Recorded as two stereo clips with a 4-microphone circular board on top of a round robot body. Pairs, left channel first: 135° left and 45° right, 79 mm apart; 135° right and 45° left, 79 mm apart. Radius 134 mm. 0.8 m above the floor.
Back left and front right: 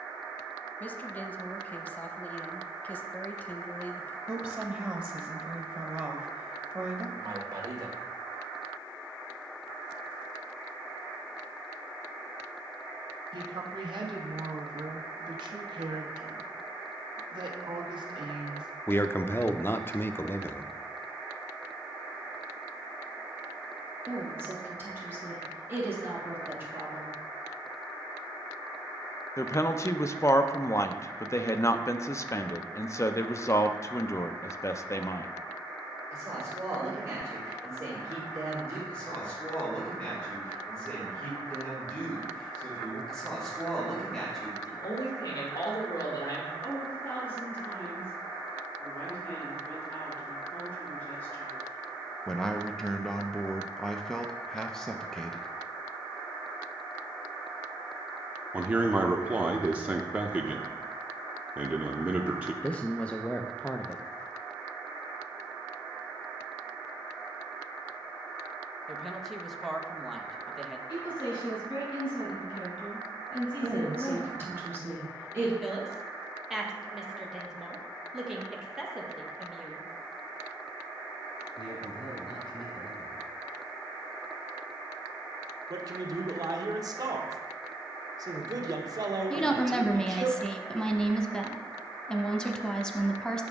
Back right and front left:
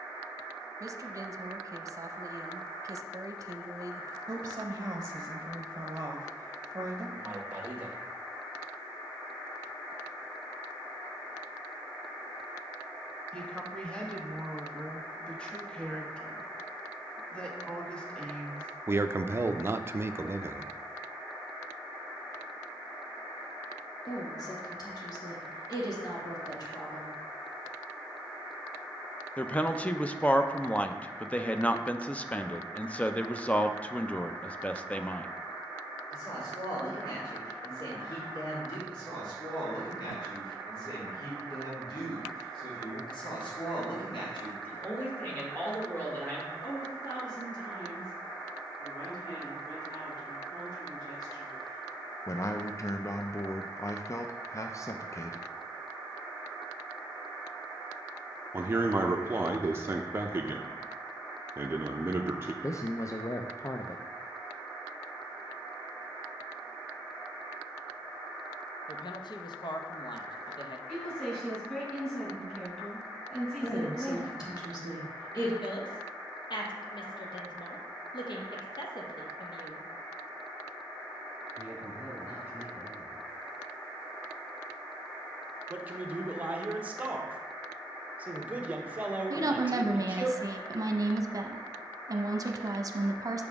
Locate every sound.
0.8 s a woman speaking: 70° left, 0.8 m
4.3 s a woman speaking: 10° left, 1.0 m
7.2 s a man speaking: 15° right, 1.3 m
13.3 s a woman speaking: 60° right, 1.3 m
18.9 s a man speaking: 85° left, 0.5 m
24.1 s a woman speaking: 105° right, 2 m
29.4 s a woman speaking: 160° left, 0.6 m
36.1 s a woman speaking: 100° right, 3 m
38.9 s a woman speaking: 150° right, 3 m
43.1 s a woman speaking: 140° right, 2 m
44.6 s a man speaking: 160° left, 1.9 m
46.6 s a woman speaking: 155° right, 2.5 m
52.3 s a man speaking: 145° right, 0.6 m
58.5 s a man speaking: 15° left, 0.6 m
62.6 s a man speaking: 155° right, 0.5 m
68.9 s a woman speaking: 135° right, 0.8 m
70.9 s a woman speaking: 145° left, 3.5 m
73.6 s a woman speaking: 105° right, 2 m
75.6 s a woman speaking: 130° right, 1.3 m
81.6 s a man speaking: 130° left, 1.4 m
85.7 s a man speaking: 20° right, 1.0 m
89.3 s a woman speaking: 55° left, 0.9 m